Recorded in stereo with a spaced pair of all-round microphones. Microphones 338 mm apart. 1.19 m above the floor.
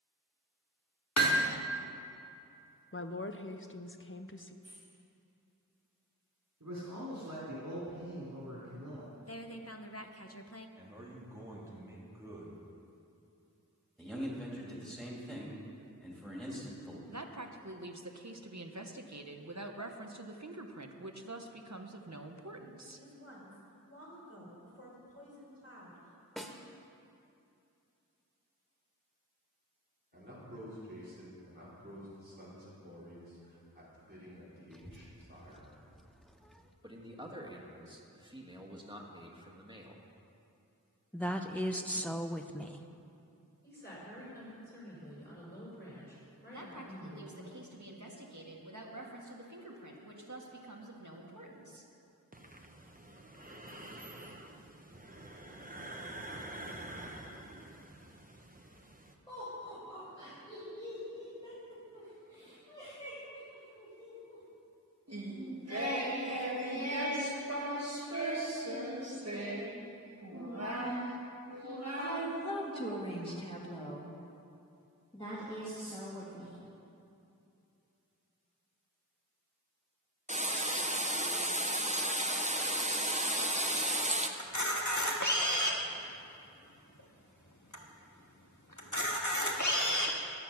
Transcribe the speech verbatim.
My Lord Hastings came to see me. It was almost like the old painting over Camilla. There they found the rat catcher playing. And are you going to make good? The young inventor did the same thing, and for an instant the... That practically leaves the case to be investigated without reference to the fingerprint, which thus becomes of no importance. This once, long ago, before the poison cloud. And uprose Jason, and uprose the sons of Boreas at the bidding of the ancient fire. But in the other areas, the female was not made from the male. That is so with me. He sat very unconcernedly on a low branch. Right. That practically leaves the case to be investigated without reference to the fingerprint, which thus becomes of no importance. That is so with me.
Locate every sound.
1.2 s hammering: 50° left (ahead or behind), 1.3 m
2.9 s a woman speaking: 35° left (ahead or behind), 0.7 m
4.6 s keys jangling: 40° left (ahead or behind), 5.5 m
6.6 s a man speaking: 70° right (ahead or behind), 3.5 m
9.3 s a woman speaking: 45° left (ahead or behind), 0.9 m
10.8 s a man speaking: 10° right (ahead or behind), 2.5 m
14.0 s a man speaking: centre (ahead or behind), 2.5 m
17.1 s a woman speaking: 55° right (ahead or behind), 0.9 m
22.9 s a woman speaking: 45° left (ahead or behind), 3.5 m
26.4 s a snare drum: centre (ahead or behind), 1.0 m
30.1 s a man speaking: 30° right (ahead or behind), 4 m
34.7 s a child speaking: centre (ahead or behind), 0.9 m
36.8 s a man speaking: 15° right (ahead or behind), 1.5 m
41.1 s a woman speaking: 5° left (ahead or behind), 0.6 m
43.6 s a woman speaking: 30° left (ahead or behind), 5 m
46.5 s a woman speaking: 60° right (ahead or behind), 1.7 m
52.3 s breathing: 25° right (ahead or behind), 0.8 m
59.3 s laughter: 15° left (ahead or behind), 5.5 m
65.1 s singing: 45° right (ahead or behind), 1.7 m
72.0 s a woman speaking: 15° left (ahead or behind), 1.9 m
75.1 s a woman speaking: 15° left (ahead or behind), 2 m
80.3 s frying: 20° right (ahead or behind), 0.8 m
84.4 s a camera shutter: 60° left (ahead or behind), 1.4 m